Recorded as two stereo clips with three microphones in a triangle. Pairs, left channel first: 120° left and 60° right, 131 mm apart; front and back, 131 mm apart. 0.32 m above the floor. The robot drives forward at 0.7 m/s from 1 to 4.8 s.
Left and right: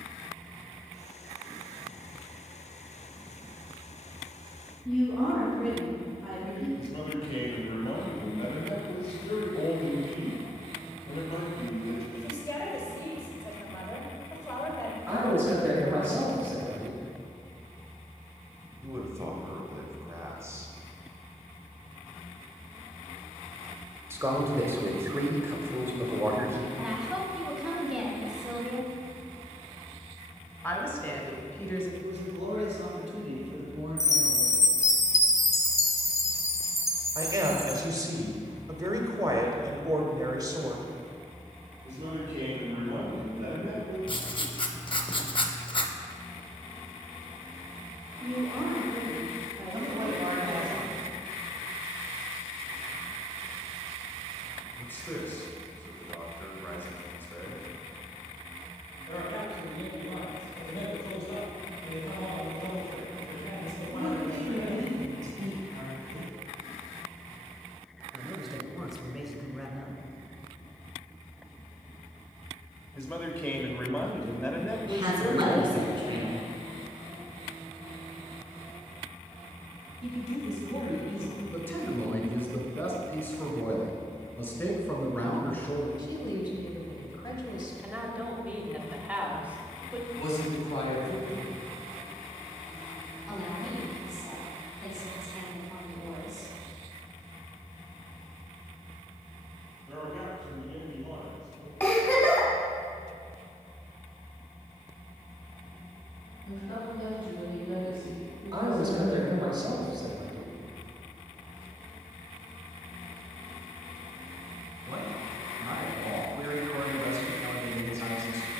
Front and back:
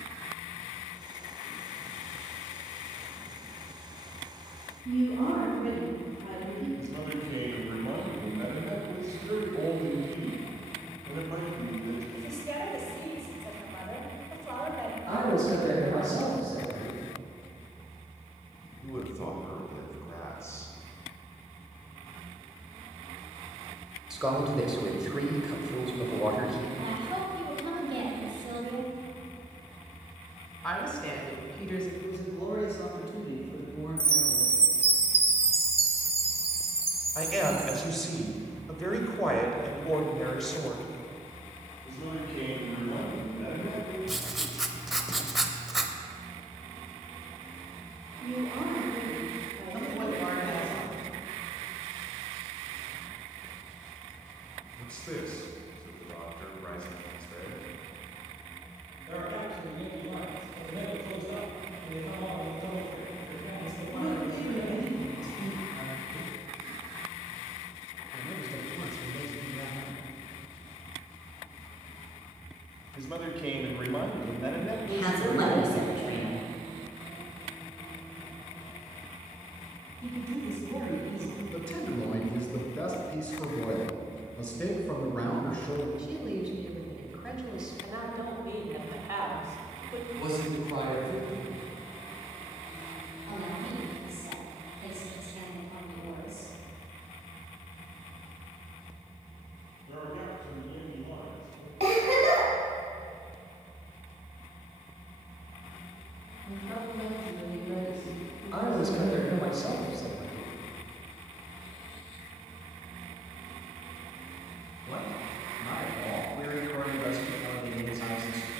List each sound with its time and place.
4.8 s a woman speaking: 155° right, 2 m
6.8 s a man speaking: 120° left, 1.3 m
12.1 s a woman speaking: 140° left, 1.6 m
15.1 s a man speaking: 130° right, 1.6 m
18.8 s a man speaking: 30° right, 0.9 m
24.1 s a man speaking: 100° right, 1.0 m
26.8 s a woman speaking: 145° right, 1.2 m
30.6 s a woman speaking: 75° left, 0.9 m
32.0 s a man speaking: 65° right, 2.0 m
34.0 s a chime: straight behind, 0.6 m
37.1 s a man speaking: 85° right, 1.0 m
41.8 s a man speaking: 100° right, 2.5 m
44.1 s writing: 90° left, 0.5 m
48.2 s a woman speaking: 110° right, 1.0 m
49.7 s a man speaking: 70° right, 1.6 m
54.8 s a man speaking: 70° left, 1.1 m
59.1 s a man speaking: 140° left, 2 m
63.9 s a woman speaking: 55° right, 2.5 m
68.1 s a man speaking: 25° left, 0.9 m
73.0 s a man speaking: 110° left, 0.9 m
74.9 s a woman speaking: 55° right, 1.7 m
80.0 s a woman speaking: 120° left, 2.5 m
81.5 s a man speaking: 70° left, 1.1 m
86.0 s a woman speaking: 100° left, 1.2 m
87.8 s a woman speaking: 130° right, 1.1 m
90.2 s a man speaking: 140° left, 1.8 m
93.3 s a woman speaking: 155° right, 3 m
99.9 s a man speaking: 155° right, 1.8 m
101.8 s a giggle: 170° right, 1.5 m
106.5 s a woman speaking: 100° left, 1.7 m
108.5 s a man speaking: 90° right, 1.5 m
114.9 s a man speaking: 30° right, 1.1 m